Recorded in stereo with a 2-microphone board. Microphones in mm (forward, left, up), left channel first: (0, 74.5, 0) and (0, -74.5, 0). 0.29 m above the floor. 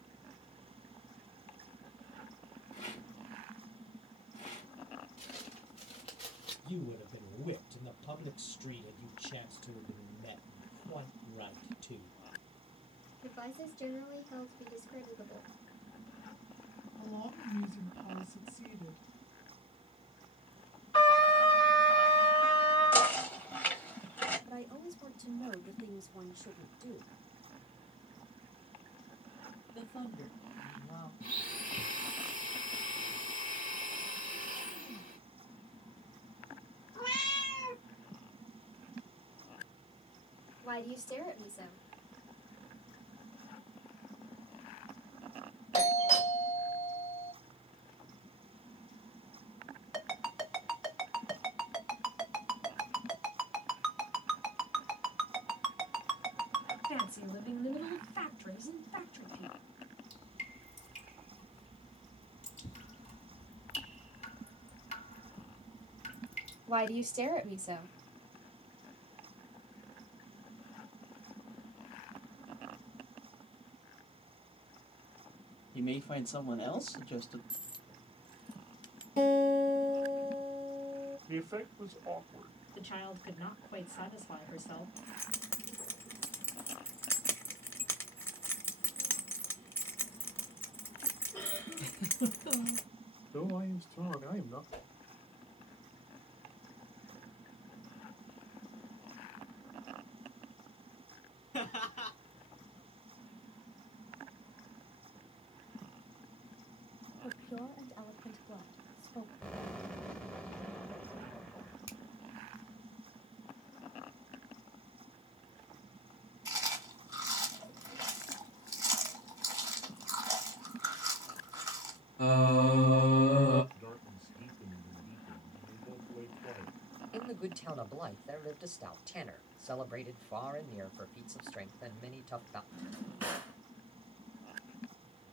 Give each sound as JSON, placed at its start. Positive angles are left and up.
{"t": 2.7, "sound": "a rattle", "side_deg": 55, "distance_m": 2.0}
{"t": 5.2, "sound": "footsteps", "side_deg": 50, "distance_m": 2.0}
{"t": 6.6, "sound": "a man speaking", "side_deg": 45, "distance_m": 2.0}
{"t": 13.2, "sound": "a woman speaking", "side_deg": 25, "distance_m": 1.5}
{"t": 17.0, "sound": "a woman speaking", "side_deg": 55, "distance_m": 2.5}
{"t": 20.9, "sound": "a trumpet", "side_deg": 40, "distance_m": 1.2}
{"t": 22.9, "sound": "knocking", "side_deg": 10, "distance_m": 1.2}
{"t": 24.5, "sound": "a woman speaking", "side_deg": -25, "distance_m": 1.1}
{"t": 29.7, "sound": "a man speaking", "side_deg": 35, "distance_m": 1.4}
{"t": 31.2, "sound": "a blender", "side_deg": 65, "distance_m": 1.9}
{"t": 37.0, "sound": "a cat meowing", "side_deg": 35, "distance_m": 1.3}
{"t": 40.6, "sound": "a woman speaking", "side_deg": 25, "distance_m": 1.6}
{"t": 45.7, "sound": "a doorbell", "side_deg": 50, "distance_m": 2.5}
{"t": 49.9, "sound": "a ringtone", "side_deg": -5, "distance_m": 1.8}
{"t": 56.9, "sound": "a woman speaking", "side_deg": 45, "distance_m": 2.5}
{"t": 60.1, "sound": "dripping", "side_deg": 55, "distance_m": 2.5}
{"t": 66.7, "sound": "a woman speaking", "side_deg": -35, "distance_m": 1.1}
{"t": 75.7, "sound": "a woman speaking", "side_deg": 40, "distance_m": 1.1}
{"t": 77.5, "sound": "a dropped coin", "side_deg": 30, "distance_m": 0.6}
{"t": 79.2, "sound": "a guitar", "side_deg": 70, "distance_m": 1.3}
{"t": 81.3, "sound": "a man speaking", "side_deg": -25, "distance_m": 1.0}
{"t": 82.8, "sound": "a woman speaking", "side_deg": 55, "distance_m": 2.5}
{"t": 85.0, "sound": "keys jangling", "side_deg": 15, "distance_m": 0.7}
{"t": 91.8, "sound": "a giggle", "side_deg": 75, "distance_m": 0.8}
{"t": 93.3, "sound": "a man speaking", "side_deg": 20, "distance_m": 0.9}
{"t": 94.7, "sound": "a whoosh", "side_deg": 50, "distance_m": 2.5}
{"t": 101.5, "sound": "laughter", "side_deg": 55, "distance_m": 2.5}
{"t": 107.2, "sound": "a woman speaking", "side_deg": 25, "distance_m": 1.2}
{"t": 109.4, "sound": "an explosion", "side_deg": 5, "distance_m": 0.8}
{"t": 111.9, "sound": "a finger snap", "side_deg": -20, "distance_m": 1.4}
{"t": 116.5, "sound": "chewing", "side_deg": -25, "distance_m": 1.2}
{"t": 122.2, "sound": "singing", "side_deg": 70, "distance_m": 0.8}
{"t": 123.7, "sound": "a man speaking", "side_deg": 35, "distance_m": 2.5}
{"t": 127.1, "sound": "a man speaking", "side_deg": -5, "distance_m": 0.9}
{"t": 132.7, "sound": "a drawer", "side_deg": -15, "distance_m": 1.3}